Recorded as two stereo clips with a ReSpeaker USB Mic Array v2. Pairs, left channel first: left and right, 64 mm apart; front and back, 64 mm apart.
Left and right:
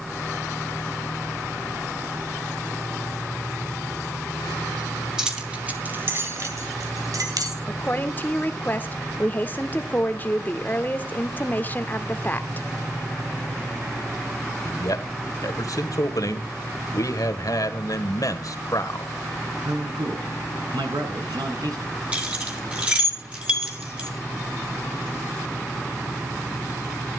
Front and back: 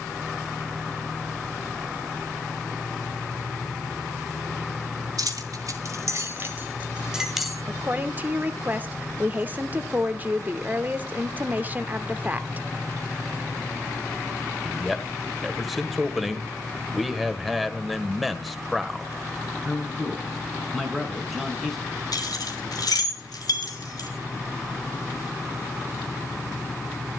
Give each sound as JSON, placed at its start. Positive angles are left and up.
{"t": 5.2, "sound": "keys jangling", "azimuth_deg": -170, "distance_m": 2.0}
{"t": 7.7, "sound": "a woman speaking", "azimuth_deg": 135, "distance_m": 1.0}
{"t": 14.7, "sound": "a man speaking", "azimuth_deg": 90, "distance_m": 1.6}
{"t": 19.6, "sound": "a man speaking", "azimuth_deg": -90, "distance_m": 4.0}
{"t": 22.1, "sound": "keys jangling", "azimuth_deg": -20, "distance_m": 4.0}